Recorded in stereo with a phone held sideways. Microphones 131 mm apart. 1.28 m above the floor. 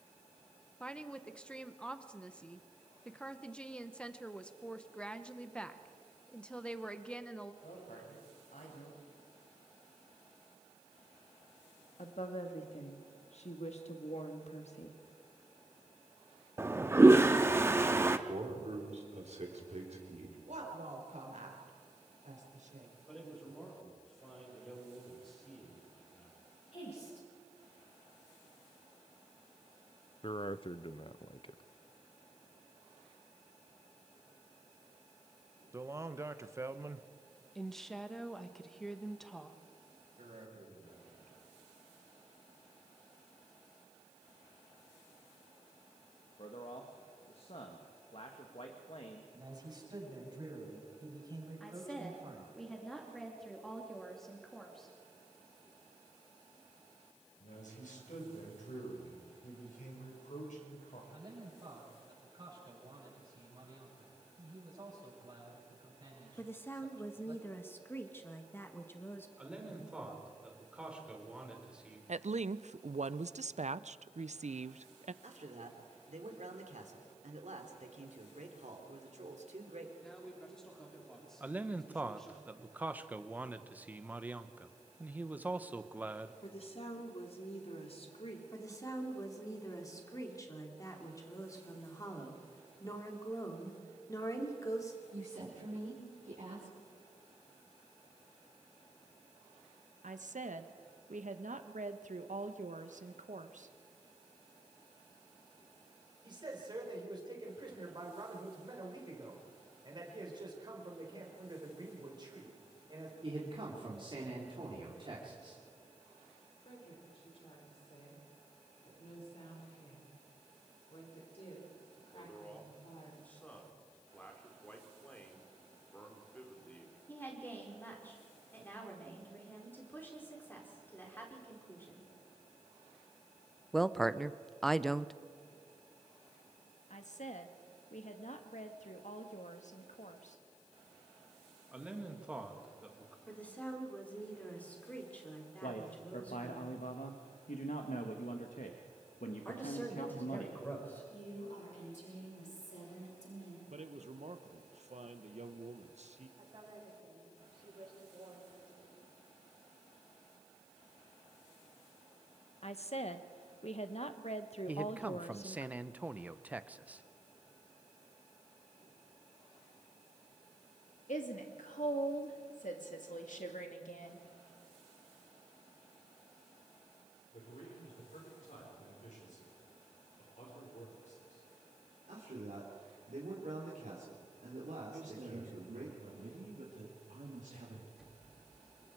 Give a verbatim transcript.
Fighting with extreme obstinacy, the Carthaginian center was forced gradually back until they were again in the... Above everything, she wished to warn Percy. Four herds of six pigs each. What an all come out? Asked the snake. But it was remarkable to find a young woman skiing. Haste. Sir Arthur did not like it. So long, Doctor Feldman. In shadow, I could hear them talk. Sir Arthur did not like it. Further off, the sun, a flash of white flame. And as he stood there drearily, he became I said, we had not read through all yours in course. And as he stood there drearily, he became reproachfully calm. And then he thought that Lukashka wanted to see Maryanka, and he was also glad of the companionship. For the sound was neither a screech like that which rose. Olenin thought that Lukashka wanted to see. At length, one was dispatched, received, and after that, they went round the castle, and at last they came to a great hall where the trolls two great... Now we've got to stock up at once. Olenin thought that Lukashka wanted to see Maryanka, and he was also glad. For the sound was neither a screech. For the sound was neither a screech like that which rose from the hollow, nor a groan, nor any ghost. You sent for me? He asked. I said, we had not read through all yours in course. He said, sir, that he was taken prisoner by Robin Hood's men a week ago, and that he has just come from the camp under the greenwood tree. And he had come from San Antonio, Texas. Forget what you tried to say, but no sound came. Or if it did, crackling hard. The sun, flash of white flame, burned vividly. He had gained much. It now remained for him to push his success to the happy conclusion. Well, partner, I don't. I said, we had not read through all yours in course. Olenin thought that... For the sound was neither a screech like that which rose... replied Ali Baba, you do not know what you undertake. When you pretend to count the money... Gross. You are entering the seventh dominion. But it was remarkable to find the young woman's seat. Above everything, she wished to warn Percy. I said, we had not read through all yours... He had come from San Antonio, Texas. Isn't it cold? Said Cicely, shivering again. The Greek was the perfect type of efficiency, of utter worthlessness. After that, they went round the castle, and at last they came to a great... Lady with the arms heaven.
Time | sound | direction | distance
0.8 | a woman speaking | 10° left (ahead or behind) | 0.8 m
7.6 | a woman speaking | 90° left | 6.5 m
12.0 | a woman speaking | 60° left (ahead or behind) | 1.6 m
16.6 | a toilet flushing | 20° right (ahead or behind) | 0.9 m
18.3 | a man speaking | 60° right (ahead or behind) | 4 m
20.5 | a woman speaking | 70° right (ahead or behind) | 5 m
23.1 | a man speaking | 10° left (ahead or behind) | 5 m
26.7 | a woman speaking | 55° left (ahead or behind) | 10 m
30.2 | a man speaking | 45° left (ahead or behind) | 0.6 m
35.7 | a man speaking | 20° right (ahead or behind) | 0.8 m
37.5 | a woman speaking | 5° left (ahead or behind) | 1.5 m
40.2 | a man speaking | 80° right | 6 m
46.4 | a man speaking | 50° left (ahead or behind) | 1.6 m
49.3 | a man speaking | 35° right (ahead or behind) | 7.5 m
51.6 | a woman speaking | 5° left (ahead or behind) | 2.5 m
57.4 | a man speaking | 80° left | 5 m
61.1 | a man speaking | 40° right (ahead or behind) | 6.5 m
66.4 | a woman speaking | 20° left (ahead or behind) | 1.5 m
69.4 | a man speaking | 10° right (ahead or behind) | 4 m
72.1 | a woman speaking | 65° right (ahead or behind) | 0.6 m
75.2 | a man speaking | 70° right (ahead or behind) | 3 m
80.0 | a man speaking | 5° left (ahead or behind) | 3 m
81.4 | a man speaking | 10° right (ahead or behind) | 1.1 m
86.4 | a woman speaking | 50° left (ahead or behind) | 3 m
88.5 | a woman speaking | 25° left (ahead or behind) | 3 m
95.1 | a woman speaking | 75° right (ahead or behind) | 4.5 m
100.0 | a woman speaking | 80° right | 1.1 m
106.2 | a man speaking | 35° right (ahead or behind) | 4.5 m
113.2 | a man speaking | 40° right (ahead or behind) | 3 m
116.7 | a woman speaking | 50° left (ahead or behind) | 5.5 m
122.1 | a man speaking | 15° left (ahead or behind) | 3 m
127.1 | a woman speaking | 15° left (ahead or behind) | 4.5 m
133.7 | a woman speaking | 5° left (ahead or behind) | 0.6 m
136.9 | a woman speaking | 70° left (ahead or behind) | 1.5 m
141.7 | a man speaking | 10° right (ahead or behind) | 2 m
143.3 | a woman speaking | 10° left (ahead or behind) | 3.5 m
145.6 | a man speaking | 75° left (ahead or behind) | 1.3 m
149.4 | a man speaking | 15° left (ahead or behind) | 5.5 m
151.1 | a woman speaking | 70° left (ahead or behind) | 6 m
153.7 | a man speaking | 60° right (ahead or behind) | 1.4 m
156.4 | a woman speaking | 40° right (ahead or behind) | 7 m
162.6 | a woman speaking | 55° left (ahead or behind) | 1.1 m
164.7 | a man speaking | 10° right (ahead or behind) | 0.8 m
171.1 | a woman speaking | 85° left | 2.5 m
177.3 | a man speaking | 75° left (ahead or behind) | 4 m
182.1 | a man speaking | 80° right | 3.5 m
184.9 | a woman speaking | 85° right | 3 m
188.0 | an explosion | 5° right (ahead or behind) | 3 m